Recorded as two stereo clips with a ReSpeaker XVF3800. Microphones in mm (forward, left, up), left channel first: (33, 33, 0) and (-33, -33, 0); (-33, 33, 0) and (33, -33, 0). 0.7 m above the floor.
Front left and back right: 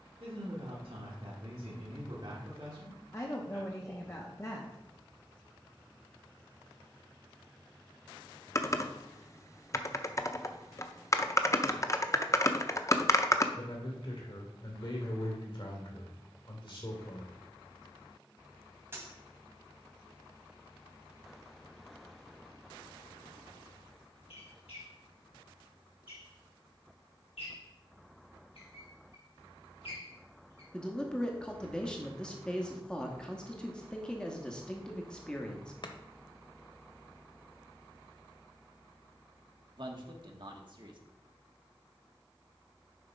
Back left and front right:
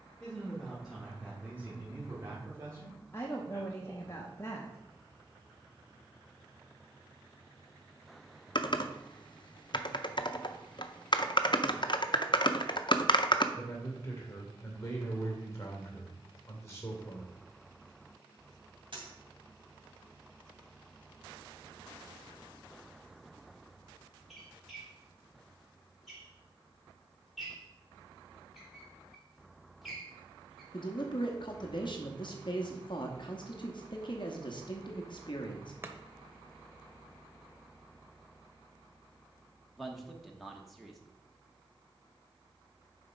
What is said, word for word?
Isn't it about time, Kathleen, you need to go back, Professor? I don't know anything about that. Then I lifted her and laid her where you found her, on the sofa. The deliberate cultivation of this phase of thought constitutes thinking as a distinctive experience. Van Schlichten nodded seriously.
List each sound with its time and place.
0.2 s a man speaking: 145° right, 1.5 m; by 4.1 s 75° right, 2.5 m
3.1 s a woman speaking: 85° left, 0.8 m
8.6 s typing on a keyboard: 100° left, 0.5 m
13.6 s a man speaking: 80° left, 2 m
18.9 s a dropped coin: 70° right, 1.9 m
24.3 s a squeak: 45° left, 3.5 m
30.7 s a man speaking: 125° left, 0.9 m
35.8 s chopping: 20° left, 0.7 m
39.8 s a man speaking: 135° right, 1.1 m